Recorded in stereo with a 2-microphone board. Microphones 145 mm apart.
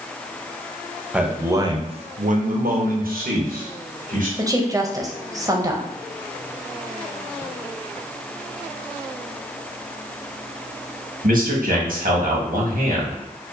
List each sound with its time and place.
1.1 s a man speaking: 5° right (ahead or behind), 0.7 m; by 4.3 s 65° right (ahead or behind), 1.4 m
4.4 s a woman speaking: 25° right (ahead or behind), 0.7 m
11.2 s a man speaking: 70° right (ahead or behind), 1.4 m